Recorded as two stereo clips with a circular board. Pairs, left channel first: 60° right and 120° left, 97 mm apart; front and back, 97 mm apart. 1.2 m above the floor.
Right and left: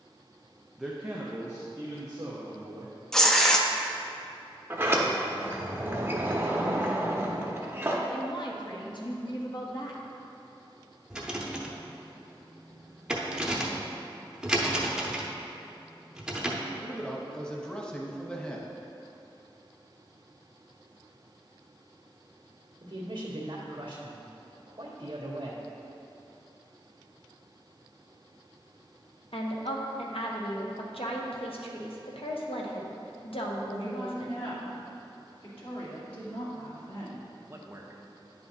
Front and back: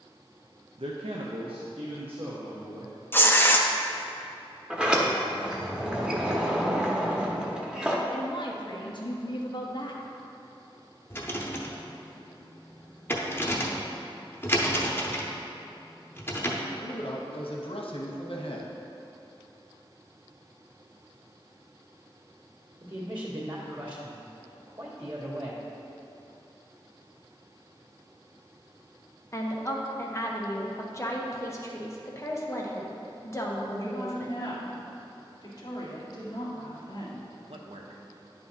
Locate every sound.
0.8 s a man speaking: 155° right, 0.5 m; by 3.0 s 170° left, 1.7 m
3.1 s tearing paper: 15° left, 0.5 m
4.7 s a sliding door: 115° left, 0.8 m
8.1 s a woman speaking: 30° right, 0.6 m
11.1 s a rattle: 45° left, 0.8 m
16.8 s a man speaking: 20° left, 0.9 m
22.8 s a man speaking: 150° left, 1.8 m
29.3 s a woman speaking: 60° right, 1.0 m
33.7 s a woman speaking: 45° right, 2 m
37.5 s a man speaking: 175° right, 0.8 m